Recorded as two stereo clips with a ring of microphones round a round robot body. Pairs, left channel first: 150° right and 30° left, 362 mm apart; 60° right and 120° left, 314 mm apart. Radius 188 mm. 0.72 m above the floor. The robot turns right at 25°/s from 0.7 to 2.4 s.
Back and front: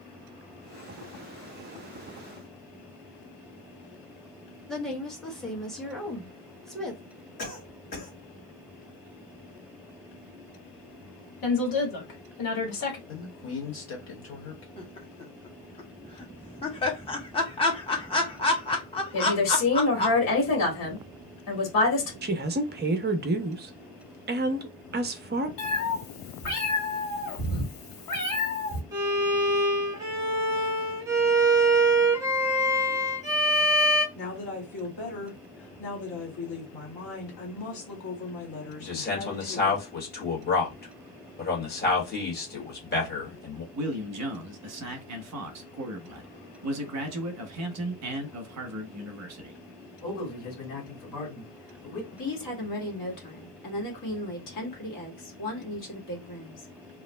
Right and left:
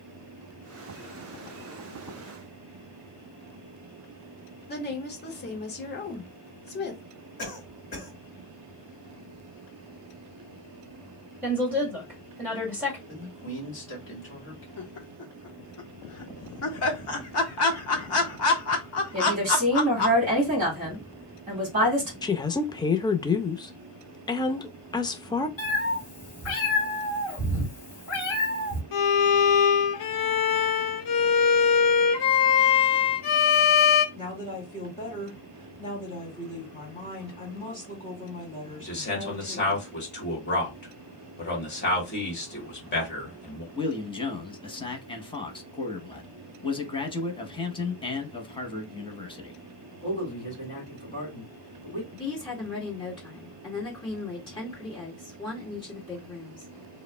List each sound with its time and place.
4.7 s a woman speaking: 65° right, 0.8 m
7.4 s a cough: 120° right, 1.7 m
11.4 s a woman speaking: 155° right, 1.6 m
13.1 s a man speaking: 105° right, 1.3 m
14.8 s laughter: 80° right, 0.9 m
19.1 s a woman speaking: 170° right, 1.3 m
22.2 s a woman speaking: 5° left, 0.5 m
25.6 s a cat meowing: 115° right, 1.5 m
28.9 s a violin: 50° right, 0.6 m
34.1 s a woman speaking: 135° right, 1.7 m
38.8 s a man speaking: 100° right, 1.4 m
43.8 s a man speaking: 10° left, 0.8 m
50.0 s a man speaking: 125° right, 1.8 m
52.1 s a woman speaking: 135° right, 1.4 m